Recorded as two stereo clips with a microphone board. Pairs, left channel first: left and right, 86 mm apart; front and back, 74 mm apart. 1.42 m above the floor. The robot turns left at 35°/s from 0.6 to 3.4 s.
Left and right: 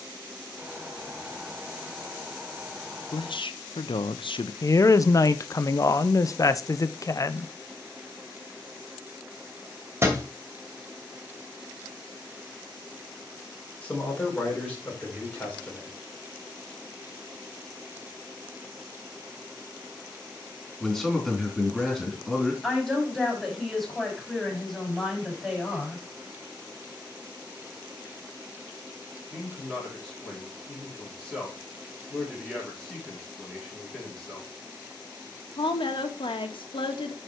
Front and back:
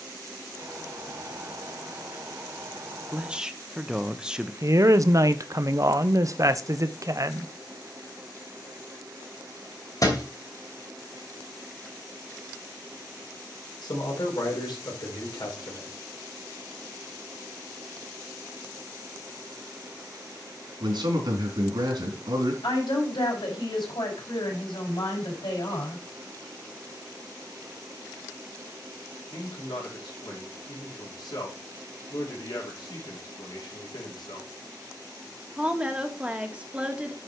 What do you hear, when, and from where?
3.1 s a man speaking: 110° left, 0.8 m; by 4.5 s 100° left, 0.8 m
4.6 s a woman speaking: 140° left, 0.7 m
10.0 s a thud: 30° right, 2.5 m
13.8 s a man speaking: 15° left, 4.5 m
20.8 s a man speaking: straight behind, 3.5 m
22.6 s a woman speaking: 5° left, 5.5 m
29.3 s a man speaking: 10° left, 4 m
35.6 s a woman speaking: 105° left, 1.5 m